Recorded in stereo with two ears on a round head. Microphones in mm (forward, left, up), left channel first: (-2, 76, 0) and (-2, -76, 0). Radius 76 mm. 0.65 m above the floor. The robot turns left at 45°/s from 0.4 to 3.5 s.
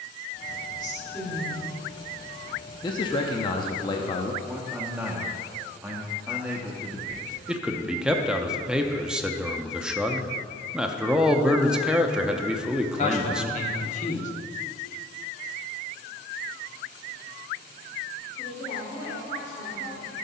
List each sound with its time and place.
0.8 s a woman speaking: 25° left, 1.3 m; by 1.8 s 15° right, 1.3 m
2.8 s a man speaking: 25° left (ahead or behind), 0.6 m
4.4 s a man speaking: 5° right (ahead or behind), 0.9 m
7.5 s a man speaking: 5° right (ahead or behind), 0.5 m
12.8 s a man speaking: 45° left (ahead or behind), 1.3 m
18.4 s a woman speaking: 35° left (ahead or behind), 2 m